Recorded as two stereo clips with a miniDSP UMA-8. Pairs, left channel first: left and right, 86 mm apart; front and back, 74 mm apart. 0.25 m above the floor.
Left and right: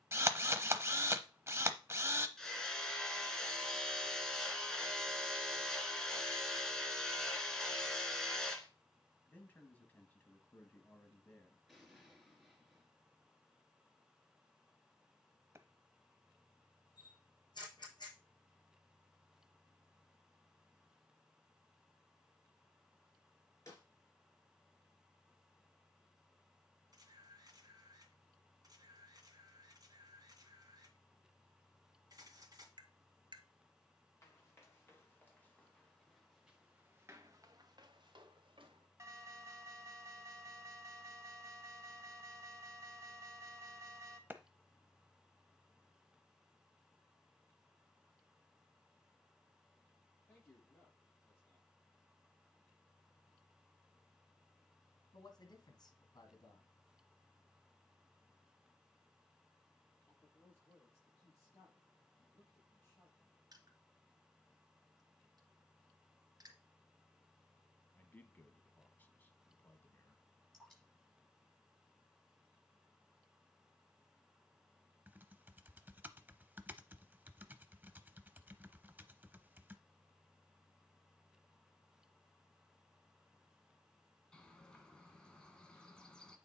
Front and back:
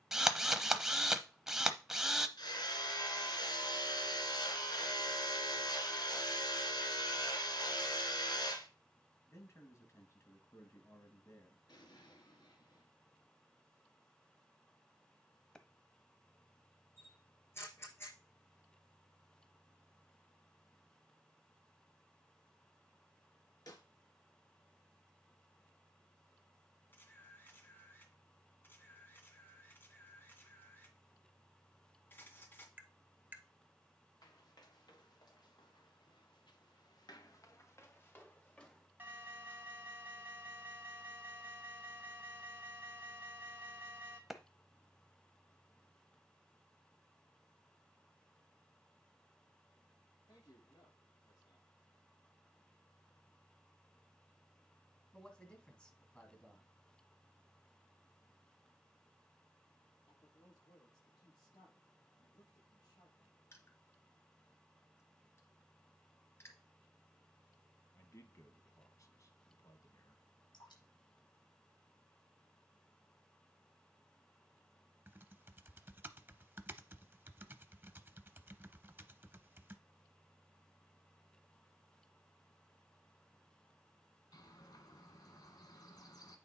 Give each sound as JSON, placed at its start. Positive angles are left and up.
{"t": 0.1, "sound": "a drill", "azimuth_deg": -100, "distance_m": 0.8}
{"t": 2.4, "sound": "hammering", "azimuth_deg": 5, "distance_m": 1.9}
{"t": 9.3, "sound": "a man speaking", "azimuth_deg": 25, "distance_m": 2.0}
{"t": 11.7, "sound": "an explosion", "azimuth_deg": 0, "distance_m": 3.5}
{"t": 15.6, "sound": "a clap", "azimuth_deg": -70, "distance_m": 0.9}
{"t": 17.0, "sound": "a camera shutter", "azimuth_deg": 55, "distance_m": 4.5}
{"t": 23.7, "sound": "a snare drum", "azimuth_deg": 35, "distance_m": 3.5}
{"t": 26.9, "sound": "a camera shutter", "azimuth_deg": -60, "distance_m": 2.5}
{"t": 32.8, "sound": "tapping", "azimuth_deg": -115, "distance_m": 1.1}
{"t": 34.2, "sound": "running footsteps", "azimuth_deg": 30, "distance_m": 4.5}
{"t": 39.0, "sound": "an alarm", "azimuth_deg": -125, "distance_m": 2.5}
{"t": 44.3, "sound": "a clap", "azimuth_deg": -100, "distance_m": 0.9}
{"t": 50.3, "sound": "a man speaking", "azimuth_deg": 25, "distance_m": 6.0}
{"t": 55.1, "sound": "a man speaking", "azimuth_deg": 70, "distance_m": 2.5}
{"t": 60.1, "sound": "a man speaking", "azimuth_deg": 30, "distance_m": 6.0}
{"t": 63.5, "sound": "crushing", "azimuth_deg": -55, "distance_m": 2.5}
{"t": 68.0, "sound": "a man speaking", "azimuth_deg": 25, "distance_m": 1.6}
{"t": 70.5, "sound": "dripping", "azimuth_deg": 10, "distance_m": 4.0}
{"t": 75.1, "sound": "typing on a keyboard", "azimuth_deg": -140, "distance_m": 0.6}
{"t": 84.3, "sound": "a bird", "azimuth_deg": 10, "distance_m": 1.6}